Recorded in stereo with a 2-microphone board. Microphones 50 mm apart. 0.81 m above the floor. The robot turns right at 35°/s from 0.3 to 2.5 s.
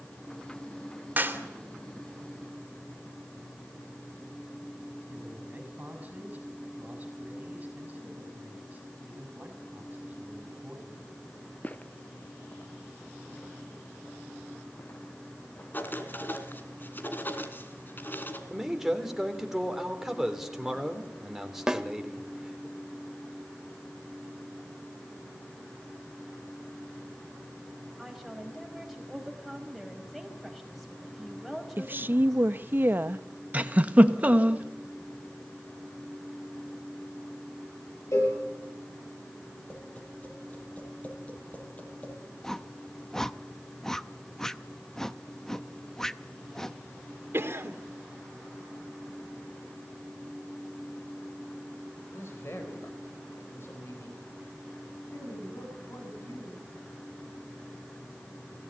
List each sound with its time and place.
1.2 s a clap: 35° right (ahead or behind), 2.5 m; by 1.4 s 45° right (ahead or behind), 2.5 m
5.1 s a man speaking: 35° right (ahead or behind), 6 m
11.6 s footsteps: 30° left (ahead or behind), 0.9 m; by 16.5 s 40° left (ahead or behind), 6 m
15.7 s writing: 40° left (ahead or behind), 2.5 m
18.5 s a man speaking: 5° right (ahead or behind), 3 m
21.7 s a snare drum: 15° right (ahead or behind), 1.2 m
28.0 s a woman speaking: centre (ahead or behind), 5 m
31.8 s a woman speaking: 40° right (ahead or behind), 0.7 m
33.5 s a giggle: 25° right (ahead or behind), 1.1 m
38.1 s a cowbell: 70° left (ahead or behind), 8.5 m
39.7 s tapping: 30° left (ahead or behind), 6 m
42.4 s a whoosh: 10° left (ahead or behind), 0.6 m
47.3 s a cough: 45° right (ahead or behind), 2.5 m
52.0 s a man speaking: 55° left (ahead or behind), 5 m
55.1 s a woman speaking: 85° left, 9.5 m